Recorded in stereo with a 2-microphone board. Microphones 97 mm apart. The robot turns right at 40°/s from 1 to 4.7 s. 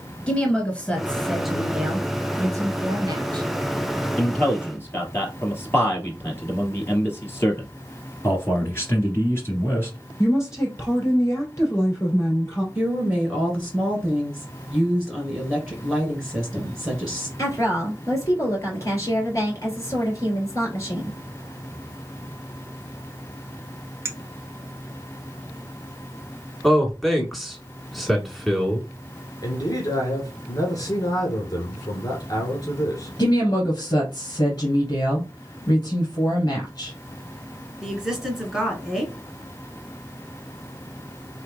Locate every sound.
0.3 s a woman speaking: 165° left, 1.4 m; by 3.5 s 95° right, 1.4 m
4.2 s a man speaking: 5° left (ahead or behind), 2 m; by 7.7 s 25° left (ahead or behind), 2 m
8.2 s a man speaking: 25° left (ahead or behind), 2 m
10.2 s a woman speaking: 30° left (ahead or behind), 3 m
12.8 s a woman speaking: centre (ahead or behind), 2 m
17.4 s a woman speaking: 35° left (ahead or behind), 2.5 m
24.1 s a clink: 25° right (ahead or behind), 1.0 m
26.6 s a man speaking: centre (ahead or behind), 1.6 m
29.4 s a man speaking: 40° left (ahead or behind), 1.6 m
33.2 s a woman speaking: 40° left (ahead or behind), 2 m
37.8 s a woman speaking: 5° right (ahead or behind), 1.8 m